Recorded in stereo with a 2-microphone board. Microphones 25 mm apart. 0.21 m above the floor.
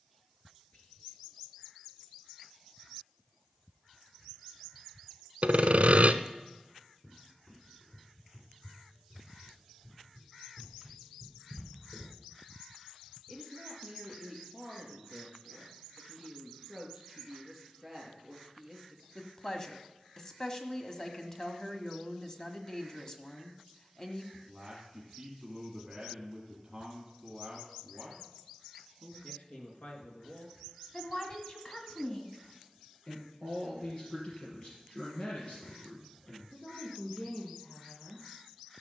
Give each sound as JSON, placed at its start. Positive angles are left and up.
{"t": 0.7, "sound": "whispering", "side_deg": 70, "distance_m": 3.5}
{"t": 5.4, "sound": "sawing", "side_deg": -60, "distance_m": 0.7}
{"t": 7.0, "sound": "a cupboard door", "side_deg": 35, "distance_m": 2.5}
{"t": 13.3, "sound": "a woman speaking", "side_deg": 0, "distance_m": 3.0}
{"t": 19.1, "sound": "a woman speaking", "side_deg": 25, "distance_m": 1.4}
{"t": 24.3, "sound": "a man speaking", "side_deg": -10, "distance_m": 2.0}
{"t": 29.2, "sound": "a man speaking", "side_deg": 65, "distance_m": 3.0}
{"t": 30.9, "sound": "a woman speaking", "side_deg": 35, "distance_m": 1.8}
{"t": 33.1, "sound": "a man speaking", "side_deg": 40, "distance_m": 4.5}
{"t": 36.5, "sound": "a woman speaking", "side_deg": 70, "distance_m": 3.0}